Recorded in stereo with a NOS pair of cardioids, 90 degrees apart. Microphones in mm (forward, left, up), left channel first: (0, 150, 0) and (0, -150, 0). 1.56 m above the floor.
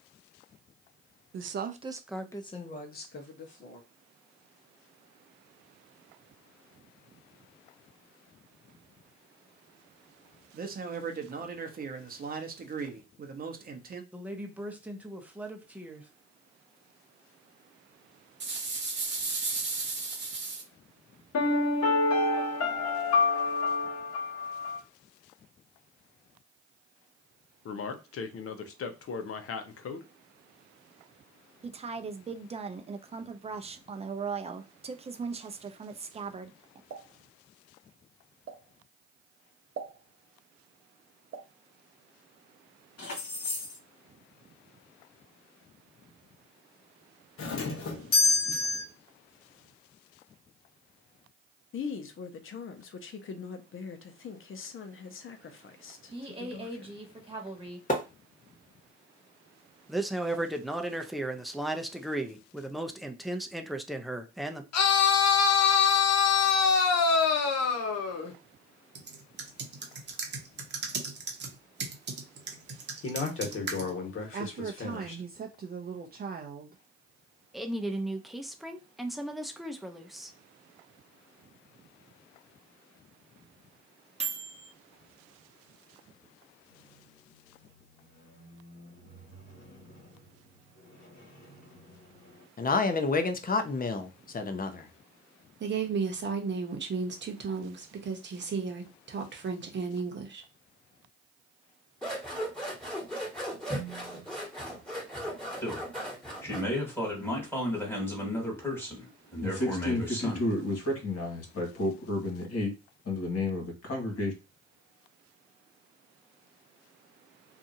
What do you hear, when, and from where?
1.3 s a woman speaking: 50° right, 0.6 m; by 3.8 s 45° left, 1.3 m
10.5 s a man speaking: 35° right, 0.7 m
14.1 s a woman speaking: 5° right, 0.8 m
18.4 s a rattle: 40° right, 1.0 m
21.3 s a piano: 55° left, 1.2 m
27.6 s a man speaking: 55° left, 0.7 m
31.6 s a woman speaking: 20° right, 0.5 m
36.9 s a pop: 50° right, 0.7 m
43.0 s keys jangling: 65° left, 1.7 m
47.4 s a doorbell: 50° left, 0.9 m
51.7 s a woman speaking: 45° left, 0.7 m
56.1 s a woman speaking: 20° right, 1.3 m
57.9 s a splash: 25° left, 1.4 m
59.9 s a man speaking: straight ahead, 0.5 m
64.7 s a scream: 65° left, 0.8 m
69.0 s typing on a keyboard: 40° right, 0.9 m
73.0 s a man speaking: 50° left, 1.4 m
74.3 s a woman speaking: 35° right, 0.5 m
77.5 s a woman speaking: straight ahead, 0.5 m
84.2 s a microwave: 25° right, 0.6 m
86.7 s a squeak: 65° left, 1.6 m
92.6 s a man speaking: 30° left, 0.6 m
95.6 s a woman speaking: 40° right, 0.9 m
102.0 s scissors: straight ahead, 1.5 m
105.6 s a man speaking: 10° left, 1.7 m
109.4 s a man speaking: 55° left, 1.7 m